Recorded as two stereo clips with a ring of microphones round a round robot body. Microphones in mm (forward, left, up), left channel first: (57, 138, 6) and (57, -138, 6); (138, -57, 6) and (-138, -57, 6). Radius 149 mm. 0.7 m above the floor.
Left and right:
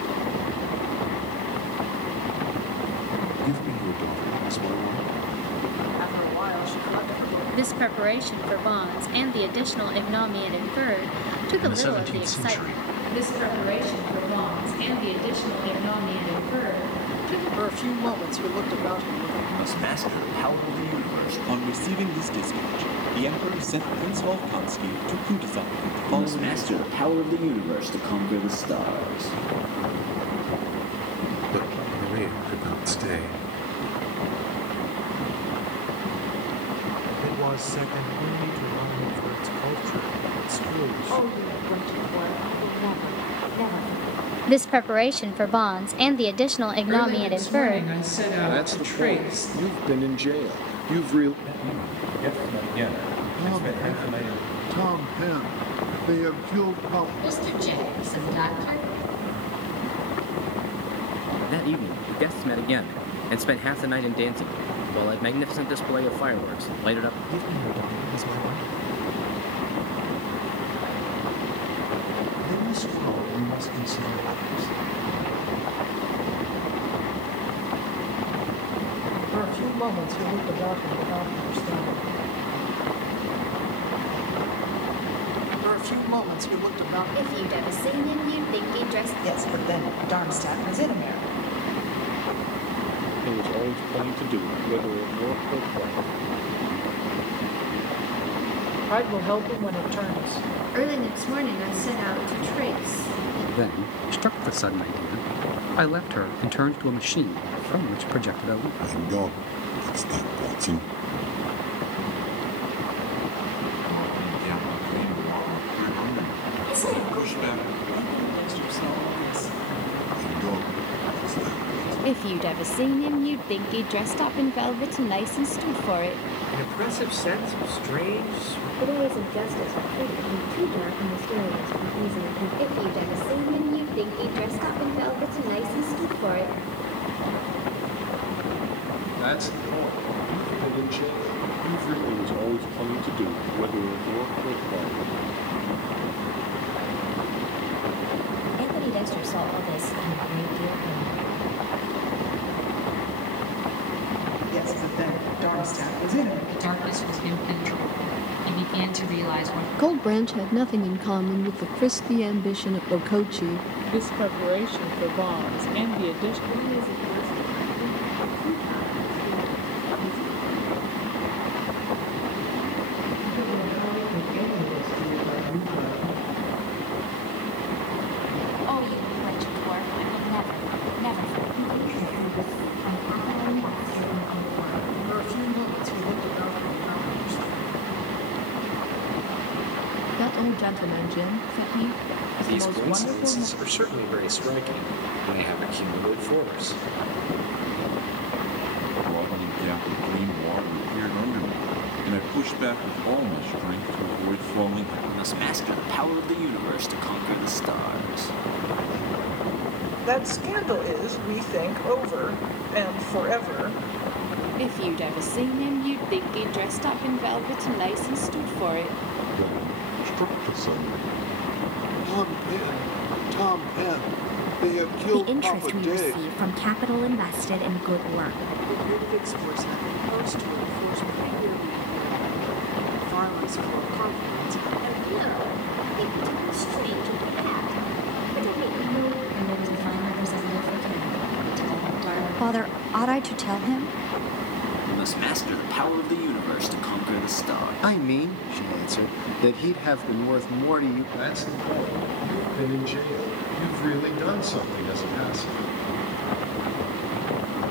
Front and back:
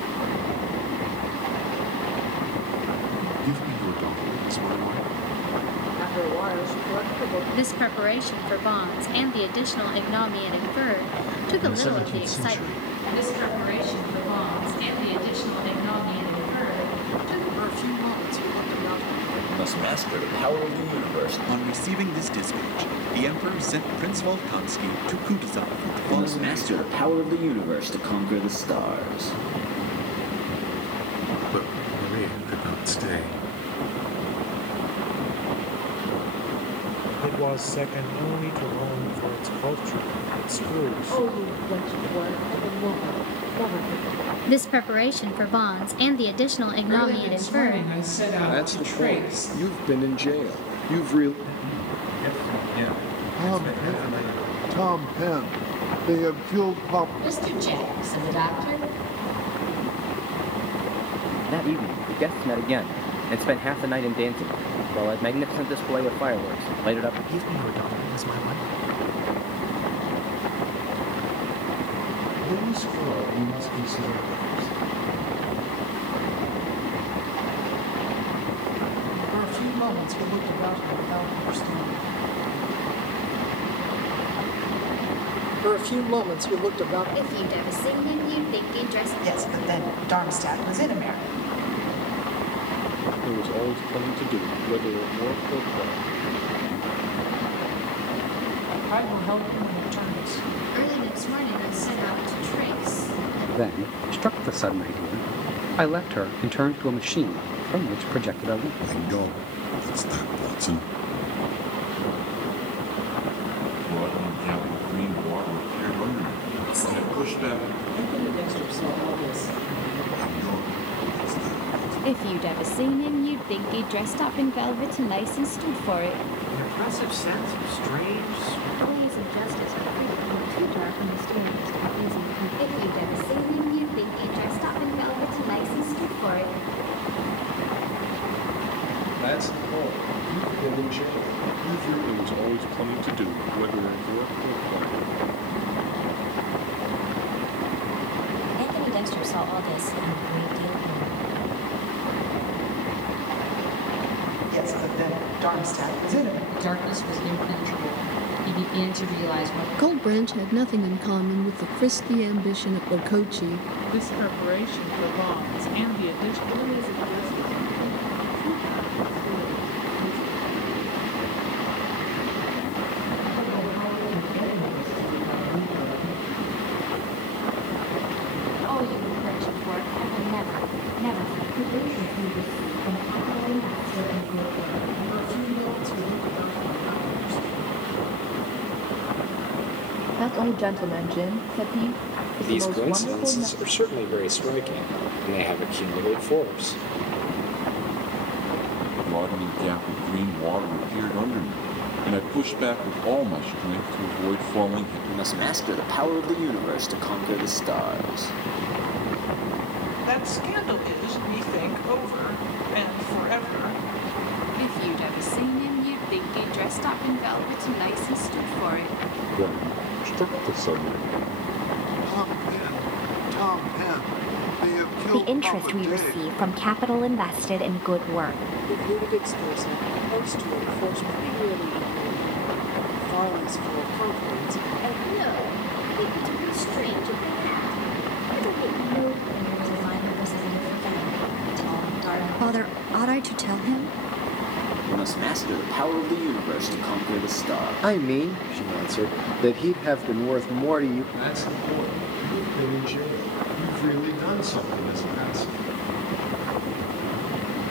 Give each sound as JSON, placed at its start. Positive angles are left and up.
{"t": 3.4, "sound": "a man speaking", "azimuth_deg": 140, "distance_m": 1.9}
{"t": 6.0, "sound": "a woman speaking", "azimuth_deg": 80, "distance_m": 2.5}
{"t": 7.5, "sound": "a woman speaking", "azimuth_deg": -40, "distance_m": 1.1}
{"t": 11.6, "sound": "a man speaking", "azimuth_deg": 75, "distance_m": 3.5}
{"t": 13.1, "sound": "a woman speaking", "azimuth_deg": 25, "distance_m": 10.0}
{"t": 17.6, "sound": "a woman speaking", "azimuth_deg": -5, "distance_m": 1.7}
{"t": 19.5, "sound": "a man speaking", "azimuth_deg": -115, "distance_m": 3.0}
{"t": 21.5, "sound": "a man speaking", "azimuth_deg": -150, "distance_m": 1.1}
{"t": 26.1, "sound": "a man speaking", "azimuth_deg": -145, "distance_m": 1.3}
{"t": 31.5, "sound": "a man speaking", "azimuth_deg": -40, "distance_m": 2.5}
{"t": 37.1, "sound": "a man speaking", "azimuth_deg": -60, "distance_m": 2.5}
{"t": 41.1, "sound": "a woman speaking", "azimuth_deg": 75, "distance_m": 2.0}
{"t": 44.5, "sound": "a woman speaking", "azimuth_deg": -5, "distance_m": 0.6}
{"t": 46.9, "sound": "a woman speaking", "azimuth_deg": 35, "distance_m": 9.5}
{"t": 48.5, "sound": "a man speaking", "azimuth_deg": -45, "distance_m": 0.9}
{"t": 51.4, "sound": "a man speaking", "azimuth_deg": -25, "distance_m": 5.0}
{"t": 53.4, "sound": "a man speaking", "azimuth_deg": -110, "distance_m": 0.7}
{"t": 57.2, "sound": "a woman speaking", "azimuth_deg": 140, "distance_m": 5.0}
{"t": 61.5, "sound": "a man speaking", "azimuth_deg": 100, "distance_m": 0.6}
{"t": 67.3, "sound": "a man speaking", "azimuth_deg": -150, "distance_m": 3.0}
{"t": 72.4, "sound": "a man speaking", "azimuth_deg": 110, "distance_m": 6.0}
{"t": 79.3, "sound": "a woman speaking", "azimuth_deg": 170, "distance_m": 3.5}
{"t": 85.6, "sound": "a woman speaking", "azimuth_deg": -105, "distance_m": 1.9}
{"t": 87.2, "sound": "a woman speaking", "azimuth_deg": -40, "distance_m": 4.0}
{"t": 89.2, "sound": "a woman speaking", "azimuth_deg": 160, "distance_m": 4.0}
{"t": 93.2, "sound": "a man speaking", "azimuth_deg": -50, "distance_m": 0.8}
{"t": 98.9, "sound": "a woman speaking", "azimuth_deg": 5, "distance_m": 3.0}
{"t": 100.7, "sound": "a woman speaking", "azimuth_deg": -5, "distance_m": 8.5}
{"t": 103.5, "sound": "a man speaking", "azimuth_deg": 95, "distance_m": 0.6}
{"t": 108.8, "sound": "a man speaking", "azimuth_deg": -35, "distance_m": 1.3}
{"t": 113.7, "sound": "a man speaking", "azimuth_deg": 95, "distance_m": 6.0}
{"t": 116.6, "sound": "a woman speaking", "azimuth_deg": 5, "distance_m": 7.5}
{"t": 117.9, "sound": "a woman speaking", "azimuth_deg": 110, "distance_m": 9.0}
{"t": 120.1, "sound": "a man speaking", "azimuth_deg": -5, "distance_m": 8.0}
{"t": 122.0, "sound": "a woman speaking", "azimuth_deg": 45, "distance_m": 0.6}
{"t": 126.5, "sound": "a man speaking", "azimuth_deg": 40, "distance_m": 3.0}
{"t": 128.8, "sound": "a woman speaking", "azimuth_deg": -165, "distance_m": 2.5}
{"t": 132.6, "sound": "a woman speaking", "azimuth_deg": -35, "distance_m": 3.0}
{"t": 139.2, "sound": "a man speaking", "azimuth_deg": 70, "distance_m": 4.0}
{"t": 142.1, "sound": "a man speaking", "azimuth_deg": -160, "distance_m": 1.0}
{"t": 148.6, "sound": "a woman speaking", "azimuth_deg": 160, "distance_m": 3.0}
{"t": 154.5, "sound": "a woman speaking", "azimuth_deg": 150, "distance_m": 4.0}
{"t": 156.5, "sound": "a woman speaking", "azimuth_deg": 75, "distance_m": 5.0}
{"t": 159.8, "sound": "a woman speaking", "azimuth_deg": -175, "distance_m": 0.6}
{"t": 163.9, "sound": "a woman speaking", "azimuth_deg": -25, "distance_m": 0.9}
{"t": 166.5, "sound": "a woman speaking", "azimuth_deg": 135, "distance_m": 2.5}
{"t": 173.2, "sound": "a woman speaking", "azimuth_deg": 30, "distance_m": 6.0}
{"t": 178.7, "sound": "a woman speaking", "azimuth_deg": 95, "distance_m": 4.5}
{"t": 181.6, "sound": "a woman speaking", "azimuth_deg": 75, "distance_m": 7.0}
{"t": 185.1, "sound": "a woman speaking", "azimuth_deg": 55, "distance_m": 4.0}
{"t": 190.2, "sound": "a woman speaking", "azimuth_deg": 95, "distance_m": 1.1}
{"t": 192.5, "sound": "a man speaking", "azimuth_deg": -65, "distance_m": 2.5}
{"t": 198.9, "sound": "a man speaking", "azimuth_deg": -115, "distance_m": 1.5}
{"t": 205.1, "sound": "a man speaking", "azimuth_deg": -105, "distance_m": 1.1}
{"t": 210.1, "sound": "a woman speaking", "azimuth_deg": -10, "distance_m": 3.0}
{"t": 214.6, "sound": "a woman speaking", "azimuth_deg": -25, "distance_m": 1.6}
{"t": 219.3, "sound": "a man speaking", "azimuth_deg": -120, "distance_m": 2.0}
{"t": 222.1, "sound": "a man speaking", "azimuth_deg": 25, "distance_m": 1.5}
{"t": 225.1, "sound": "a woman speaking", "azimuth_deg": -95, "distance_m": 0.8}
{"t": 228.7, "sound": "a woman speaking", "azimuth_deg": -60, "distance_m": 2.5}
{"t": 235.0, "sound": "a woman speaking", "azimuth_deg": -50, "distance_m": 3.0}
{"t": 239.3, "sound": "a woman speaking", "azimuth_deg": -15, "distance_m": 5.5}
{"t": 242.4, "sound": "a woman speaking", "azimuth_deg": 180, "distance_m": 0.7}
{"t": 244.9, "sound": "a man speaking", "azimuth_deg": 105, "distance_m": 1.4}
{"t": 247.8, "sound": "a man speaking", "azimuth_deg": 90, "distance_m": 0.9}
{"t": 251.1, "sound": "a man speaking", "azimuth_deg": 40, "distance_m": 5.5}